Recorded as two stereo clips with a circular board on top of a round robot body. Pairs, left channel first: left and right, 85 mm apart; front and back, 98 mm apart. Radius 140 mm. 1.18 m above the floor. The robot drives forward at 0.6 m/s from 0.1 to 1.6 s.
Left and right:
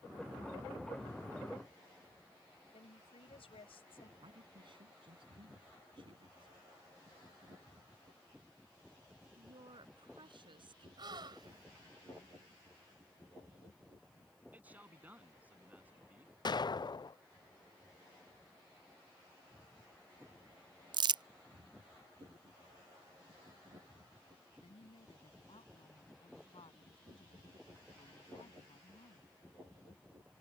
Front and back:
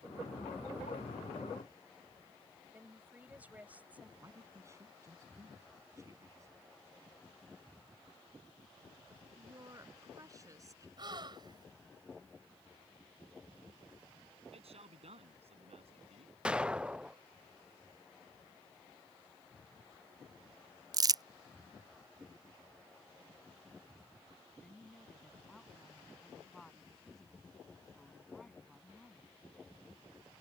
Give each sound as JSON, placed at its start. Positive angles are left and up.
{"t": 2.7, "sound": "a woman speaking", "azimuth_deg": 105}
{"t": 4.2, "sound": "a man speaking", "azimuth_deg": -120}
{"t": 9.3, "sound": "a woman speaking", "azimuth_deg": -120}
{"t": 11.0, "sound": "a gasp", "azimuth_deg": -135}
{"t": 14.5, "sound": "a man speaking", "azimuth_deg": -165}
{"t": 16.4, "sound": "an explosion", "azimuth_deg": 100}
{"t": 20.9, "sound": "crumpling", "azimuth_deg": -130}
{"t": 24.6, "sound": "a woman speaking", "azimuth_deg": 85}